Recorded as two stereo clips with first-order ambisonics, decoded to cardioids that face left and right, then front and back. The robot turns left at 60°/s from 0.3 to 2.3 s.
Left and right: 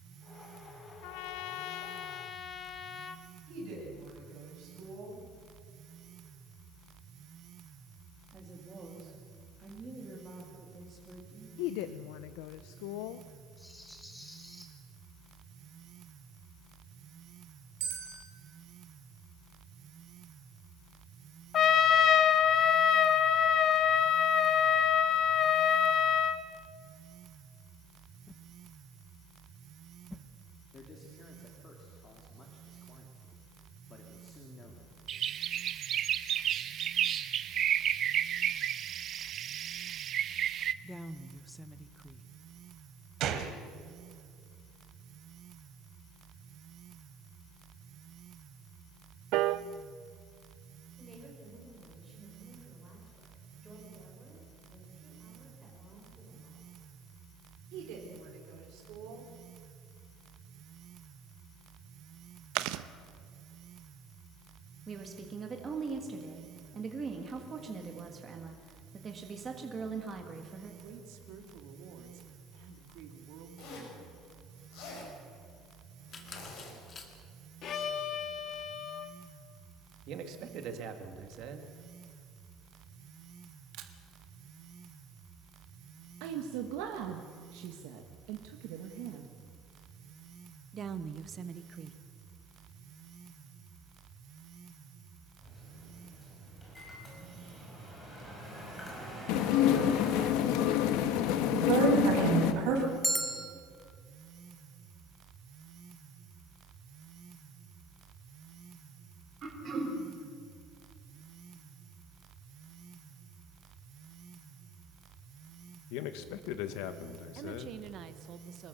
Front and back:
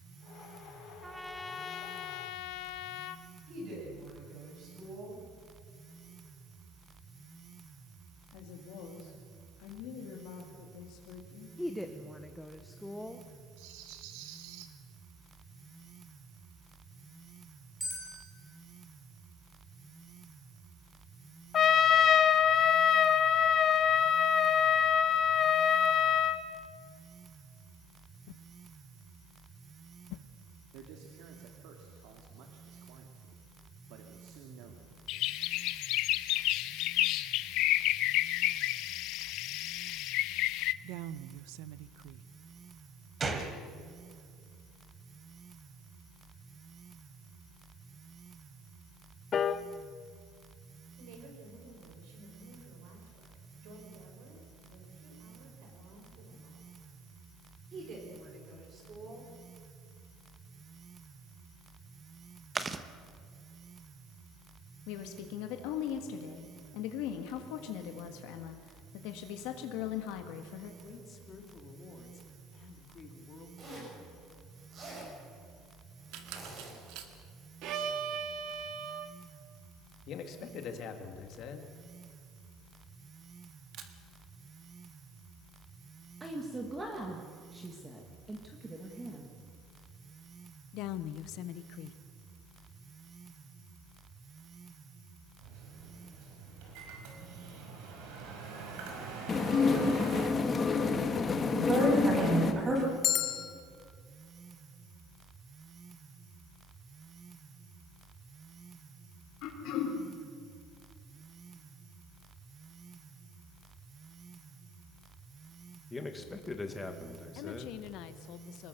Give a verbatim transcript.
He didn't want to go to school. I suppose I knew your mouth would be squeaky. He didn't want to go to school. Their disappearance at first caused much disquietude, but it was soon known. Down Yosemite Creek. The neighbors in the village who moved from Waxburg joined the railroad in a few hours at Ron's funeral. He didn't want to go to school. We were speaking of it only yesterday, and agreeing how fortunate it was for Emma that there should be such a girl in Highbury for her great spiritual rewards and great world. The unexpected has happened, I said. I am so glad, she said, and took it in her hand. Down the Yosemite Creek. The unexpected has happened, I said. Emma, Jane, and I sold the soap.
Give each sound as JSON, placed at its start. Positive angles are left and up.
{"t": 1.0, "sound": "a trumpet", "azimuth_deg": 100, "distance_m": 0.9}
{"t": 3.5, "sound": "a woman speaking", "azimuth_deg": -130, "distance_m": 9.5}
{"t": 8.3, "sound": "a woman speaking", "azimuth_deg": -20, "distance_m": 2.5}
{"t": 11.6, "sound": "a woman speaking", "azimuth_deg": 90, "distance_m": 0.8}
{"t": 13.6, "sound": "a rattle", "azimuth_deg": 175, "distance_m": 1.6}
{"t": 17.8, "sound": "a bell", "azimuth_deg": -100, "distance_m": 7.5}
{"t": 21.5, "sound": "a trumpet", "azimuth_deg": 50, "distance_m": 0.9}
{"t": 28.3, "sound": "a whoosh", "azimuth_deg": 0, "distance_m": 0.8}
{"t": 30.7, "sound": "a man speaking", "azimuth_deg": 155, "distance_m": 2.0}
{"t": 35.1, "sound": "a bird", "azimuth_deg": -35, "distance_m": 0.6}
{"t": 40.8, "sound": "a woman speaking", "azimuth_deg": 180, "distance_m": 0.7}
{"t": 43.2, "sound": "a gunshot", "azimuth_deg": -115, "distance_m": 1.7}
{"t": 49.3, "sound": "a piano", "azimuth_deg": -65, "distance_m": 0.6}
{"t": 51.0, "sound": "a woman speaking", "azimuth_deg": -170, "distance_m": 6.0}
{"t": 57.7, "sound": "a woman speaking", "azimuth_deg": -120, "distance_m": 5.0}
{"t": 62.5, "sound": "chewing", "azimuth_deg": -105, "distance_m": 0.8}
{"t": 64.9, "sound": "a woman speaking", "azimuth_deg": -20, "distance_m": 1.6}
{"t": 70.8, "sound": "a woman speaking", "azimuth_deg": -65, "distance_m": 2.5}
{"t": 73.6, "sound": "a zipper", "azimuth_deg": 120, "distance_m": 7.0}
{"t": 76.1, "sound": "a squeak", "azimuth_deg": 160, "distance_m": 2.0}
{"t": 77.6, "sound": "a violin", "azimuth_deg": 140, "distance_m": 1.6}
{"t": 80.1, "sound": "a man speaking", "azimuth_deg": -50, "distance_m": 2.0}
{"t": 83.7, "sound": "a camera shutter", "azimuth_deg": -130, "distance_m": 1.7}
{"t": 86.2, "sound": "a woman speaking", "azimuth_deg": -105, "distance_m": 1.6}
{"t": 90.7, "sound": "a woman speaking", "azimuth_deg": -30, "distance_m": 1.0}
{"t": 95.4, "sound": "a microwave", "azimuth_deg": 170, "distance_m": 5.5}
{"t": 99.3, "sound": "dishes clattering", "azimuth_deg": 70, "distance_m": 1.3}
{"t": 101.5, "sound": "a woman speaking", "azimuth_deg": -110, "distance_m": 8.0}
{"t": 103.0, "sound": "a bell", "azimuth_deg": 0, "distance_m": 1.4}
{"t": 109.4, "sound": "throat clearing", "azimuth_deg": -30, "distance_m": 4.0}
{"t": 115.9, "sound": "a man speaking", "azimuth_deg": 80, "distance_m": 1.6}
{"t": 117.3, "sound": "a woman speaking", "azimuth_deg": -35, "distance_m": 0.9}